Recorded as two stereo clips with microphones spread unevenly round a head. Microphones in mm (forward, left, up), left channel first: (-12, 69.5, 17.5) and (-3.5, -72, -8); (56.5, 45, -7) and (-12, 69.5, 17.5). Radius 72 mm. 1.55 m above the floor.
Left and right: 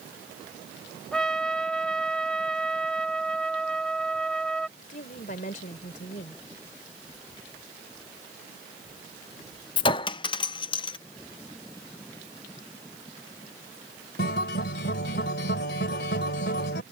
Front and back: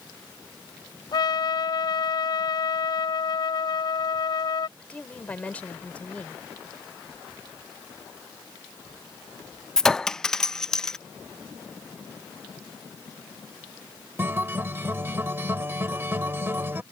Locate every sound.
1.1 s a trumpet: 10° left
4.8 s a woman speaking: 55° left
9.8 s a clink: 85° left
14.2 s a guitar: 105° left